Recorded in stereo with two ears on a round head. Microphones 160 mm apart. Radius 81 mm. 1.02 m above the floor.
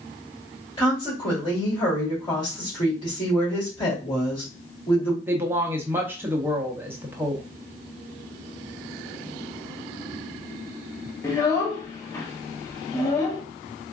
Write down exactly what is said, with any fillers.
Consequently, he hurried across the street to see where his pet was. With the they belong as much to the world as the Pope. Hello? Hello?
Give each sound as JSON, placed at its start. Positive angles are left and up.
{"t": 0.8, "sound": "a woman speaking", "side_deg": 30, "distance_m": 2.5}
{"t": 5.3, "sound": "a woman speaking", "side_deg": -10, "distance_m": 0.8}
{"t": 11.2, "sound": "a child speaking", "side_deg": 15, "distance_m": 0.9}